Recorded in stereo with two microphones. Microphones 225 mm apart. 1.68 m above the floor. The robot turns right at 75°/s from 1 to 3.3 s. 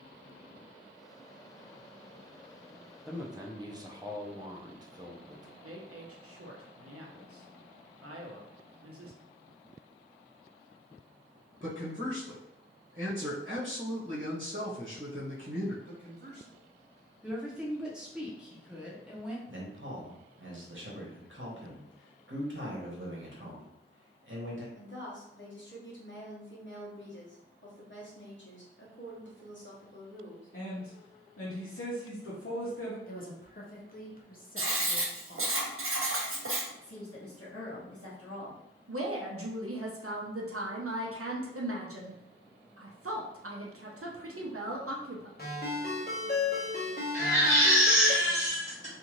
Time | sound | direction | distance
3.1 | a man speaking | centre (ahead or behind) | 0.5 m
5.6 | a woman speaking | 85° right | 0.7 m
11.6 | a man speaking | 60° right (ahead or behind) | 1.2 m
15.8 | a man speaking | 50° right (ahead or behind) | 1.2 m
17.2 | a woman speaking | 5° right (ahead or behind) | 0.7 m
19.5 | a man speaking | 60° right (ahead or behind) | 1.0 m
24.8 | a woman speaking | 55° left (ahead or behind) | 1.0 m
30.5 | a man speaking | 75° left (ahead or behind) | 0.9 m
33.1 | a woman speaking | 40° left (ahead or behind) | 0.7 m
34.6 | writing | 70° right (ahead or behind) | 0.5 m
36.7 | a woman speaking | 80° left | 1.2 m
38.9 | a woman speaking | 75° right (ahead or behind) | 0.6 m
45.4 | a ringtone | 45° left (ahead or behind) | 0.9 m
47.1 | a baby crying | 30° left (ahead or behind) | 1.5 m